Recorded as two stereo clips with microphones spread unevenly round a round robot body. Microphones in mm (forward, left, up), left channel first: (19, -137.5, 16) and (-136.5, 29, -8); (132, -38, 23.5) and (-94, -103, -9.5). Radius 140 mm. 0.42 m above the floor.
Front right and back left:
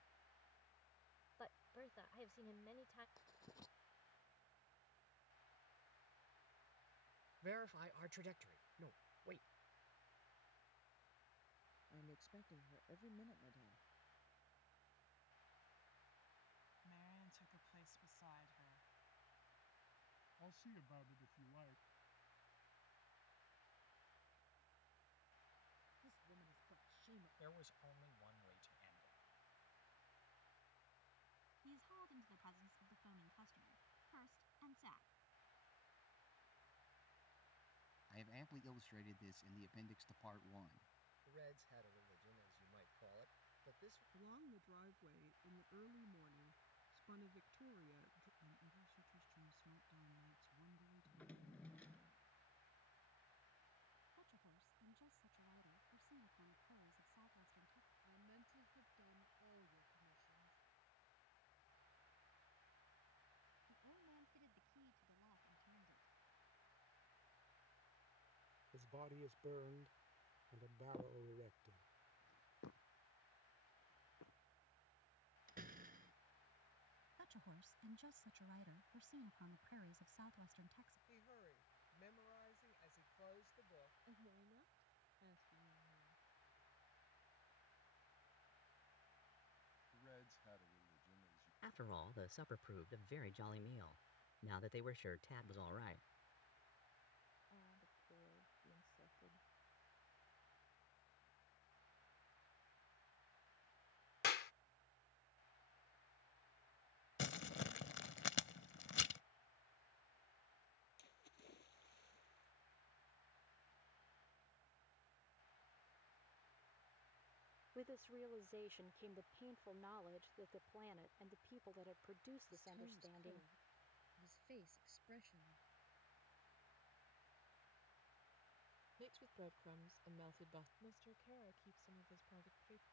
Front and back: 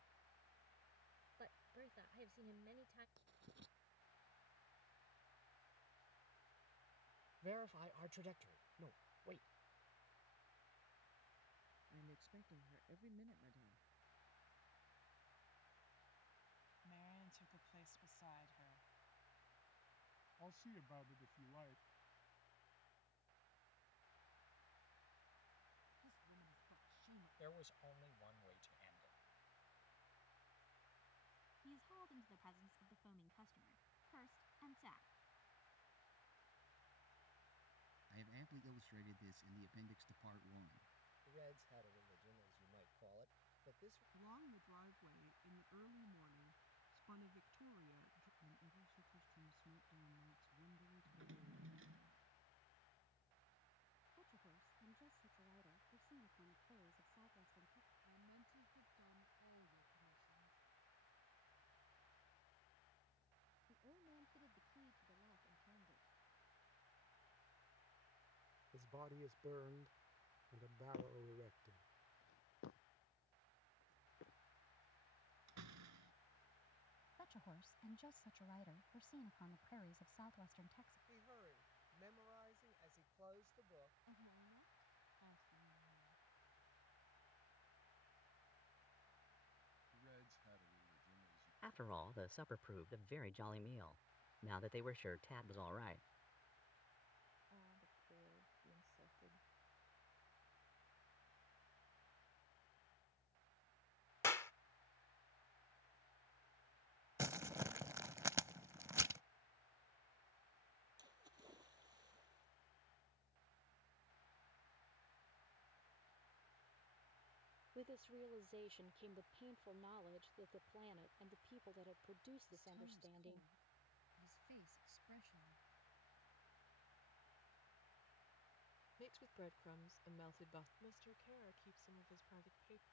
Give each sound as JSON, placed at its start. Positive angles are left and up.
{"t": 1.4, "sound": "a woman speaking", "azimuth_deg": -130}
{"t": 3.2, "sound": "writing", "azimuth_deg": -120}
{"t": 7.4, "sound": "a man speaking", "azimuth_deg": 140}
{"t": 11.9, "sound": "a woman speaking", "azimuth_deg": -120}
{"t": 16.8, "sound": "a woman speaking", "azimuth_deg": -45}
{"t": 20.4, "sound": "a man speaking", "azimuth_deg": -65}
{"t": 26.0, "sound": "a woman speaking", "azimuth_deg": 170}
{"t": 27.4, "sound": "a man speaking", "azimuth_deg": -25}
{"t": 31.6, "sound": "a woman speaking", "azimuth_deg": 105}
{"t": 38.1, "sound": "a man speaking", "azimuth_deg": -135}
{"t": 41.3, "sound": "a man speaking", "azimuth_deg": 140}
{"t": 44.1, "sound": "a woman speaking", "azimuth_deg": 170}
{"t": 48.4, "sound": "a woman speaking", "azimuth_deg": 125}
{"t": 51.0, "sound": "a drawer", "azimuth_deg": -130}
{"t": 54.2, "sound": "a woman speaking", "azimuth_deg": 115}
{"t": 58.0, "sound": "a woman speaking", "azimuth_deg": 155}
{"t": 63.7, "sound": "a woman speaking", "azimuth_deg": 120}
{"t": 68.7, "sound": "a man speaking", "azimuth_deg": 145}
{"t": 70.9, "sound": "footsteps", "azimuth_deg": 35}
{"t": 75.5, "sound": "a door slam", "azimuth_deg": -175}
{"t": 77.2, "sound": "a woman speaking", "azimuth_deg": 95}
{"t": 81.1, "sound": "a woman speaking", "azimuth_deg": -90}
{"t": 84.1, "sound": "a woman speaking", "azimuth_deg": 175}
{"t": 89.9, "sound": "a man speaking", "azimuth_deg": -125}
{"t": 91.6, "sound": "a man speaking", "azimuth_deg": -75}
{"t": 97.5, "sound": "a woman speaking", "azimuth_deg": -100}
{"t": 104.2, "sound": "a clap", "azimuth_deg": -70}
{"t": 107.2, "sound": "crumpling", "azimuth_deg": -85}
{"t": 111.0, "sound": "a splash", "azimuth_deg": -90}
{"t": 117.8, "sound": "a woman speaking", "azimuth_deg": -165}
{"t": 122.5, "sound": "a woman speaking", "azimuth_deg": -175}
{"t": 129.0, "sound": "a woman speaking", "azimuth_deg": 85}
{"t": 130.8, "sound": "a woman speaking", "azimuth_deg": 15}